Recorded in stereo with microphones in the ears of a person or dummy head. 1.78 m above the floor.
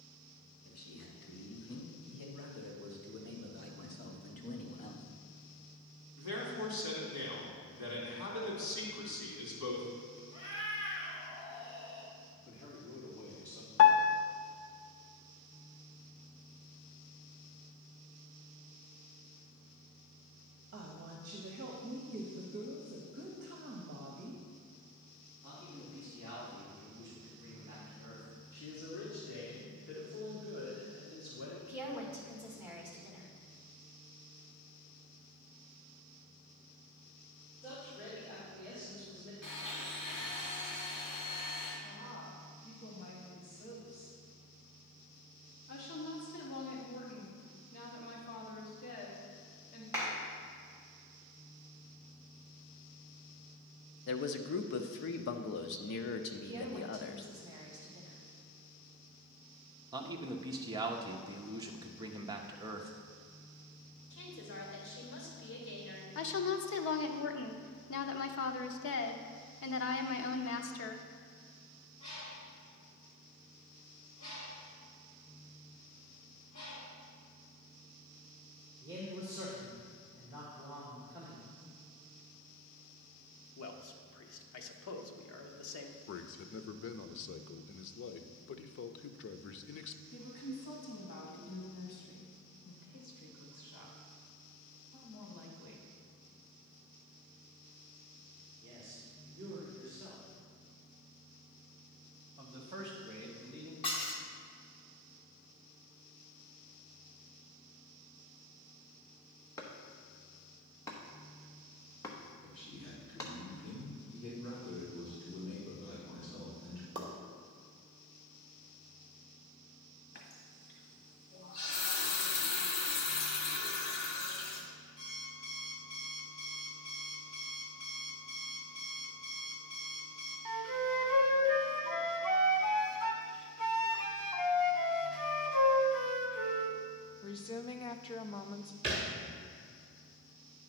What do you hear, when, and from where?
0.7 s a man speaking: 75° left (ahead or behind), 2.5 m; by 5.0 s 25° left (ahead or behind), 1.0 m
6.2 s a man speaking: 70° left (ahead or behind), 2.5 m
10.3 s a cat meowing: 15° left (ahead or behind), 2.0 m
12.4 s a man speaking: 10° left (ahead or behind), 2.5 m
13.8 s a piano: 55° left (ahead or behind), 0.5 m
20.7 s a woman speaking: 45° right (ahead or behind), 0.9 m
25.4 s a man speaking: 20° right (ahead or behind), 3 m
28.5 s a man speaking: 50° left (ahead or behind), 1.8 m
31.7 s a woman speaking: 5° right (ahead or behind), 1.7 m
37.6 s a woman speaking: 5° left (ahead or behind), 3 m
39.4 s a blender: 5° left (ahead or behind), 2.5 m
41.8 s a woman speaking: 40° left (ahead or behind), 1.4 m
45.7 s a woman speaking: 45° left (ahead or behind), 1.3 m
49.9 s a clap: 15° right (ahead or behind), 3 m
54.1 s a man speaking: 55° left (ahead or behind), 0.6 m
56.4 s a woman speaking: 20° right (ahead or behind), 2.0 m
59.9 s a man speaking: 20° right (ahead or behind), 0.6 m
64.1 s a woman speaking: 60° left (ahead or behind), 2.5 m
66.2 s a woman speaking: 55° left (ahead or behind), 0.8 m
72.0 s a bird: 30° left (ahead or behind), 2.5 m
78.8 s a man speaking: 15° right (ahead or behind), 1.4 m
83.6 s a man speaking: 75° left (ahead or behind), 0.9 m
86.1 s a man speaking: 65° left (ahead or behind), 0.6 m
90.1 s a woman speaking: 75° left (ahead or behind), 2.5 m
92.6 s a woman speaking: 65° left (ahead or behind), 2 m
98.6 s a man speaking: 15° right (ahead or behind), 1.3 m
102.4 s a man speaking: 25° right (ahead or behind), 1.7 m
103.8 s dishes clattering: 25° left (ahead or behind), 0.8 m
109.6 s chopping: 15° left (ahead or behind), 0.9 m
112.4 s a man speaking: 5° left (ahead or behind), 3 m
117.0 s a pop: 25° right (ahead or behind), 1.1 m
120.2 s a running tap: 45° left (ahead or behind), 1.3 m
125.0 s an alarm clock: 30° left (ahead or behind), 1.7 m
130.4 s a flute: centre (ahead or behind), 1.0 m
137.2 s a woman speaking: 25° left (ahead or behind), 0.5 m
138.8 s a thud: 25° right (ahead or behind), 1.4 m